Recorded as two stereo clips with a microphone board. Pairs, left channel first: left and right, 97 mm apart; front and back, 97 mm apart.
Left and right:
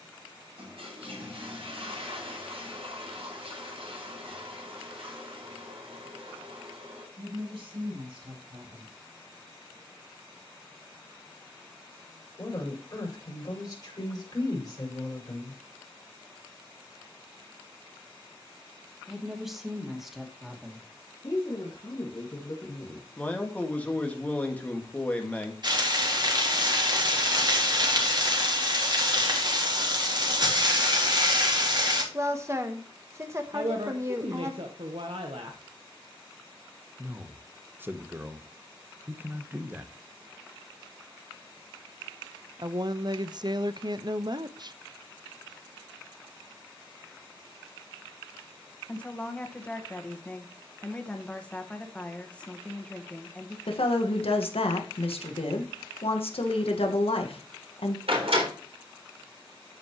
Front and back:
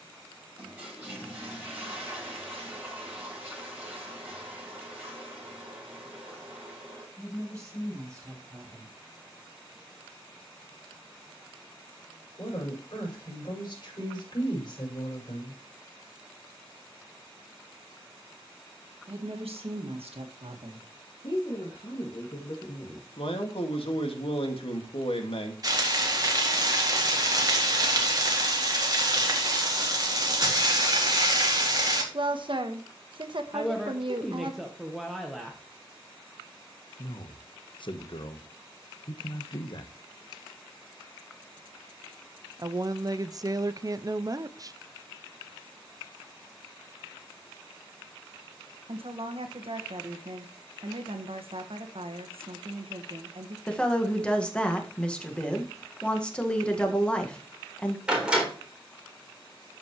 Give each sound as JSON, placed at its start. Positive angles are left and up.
{"t": 0.6, "sound": "a toilet flushing", "azimuth_deg": -105, "distance_m": 6.5}
{"t": 7.2, "sound": "a woman speaking", "azimuth_deg": -120, "distance_m": 7.0}
{"t": 12.4, "sound": "a woman speaking", "azimuth_deg": 40, "distance_m": 5.5}
{"t": 19.1, "sound": "a woman speaking", "azimuth_deg": 180, "distance_m": 2.0}
{"t": 21.2, "sound": "a woman speaking", "azimuth_deg": 40, "distance_m": 2.0}
{"t": 23.2, "sound": "a man speaking", "azimuth_deg": 15, "distance_m": 1.9}
{"t": 25.6, "sound": "frying", "azimuth_deg": -130, "distance_m": 2.0}
{"t": 32.1, "sound": "a woman speaking", "azimuth_deg": -150, "distance_m": 1.4}
{"t": 33.5, "sound": "a woman speaking", "azimuth_deg": -90, "distance_m": 1.1}
{"t": 37.0, "sound": "a man speaking", "azimuth_deg": -25, "distance_m": 1.0}
{"t": 42.6, "sound": "a woman speaking", "azimuth_deg": -130, "distance_m": 0.5}
{"t": 48.9, "sound": "a woman speaking", "azimuth_deg": 165, "distance_m": 1.4}
{"t": 53.7, "sound": "a woman speaking", "azimuth_deg": 80, "distance_m": 1.6}
{"t": 58.1, "sound": "a door slam", "azimuth_deg": -100, "distance_m": 3.5}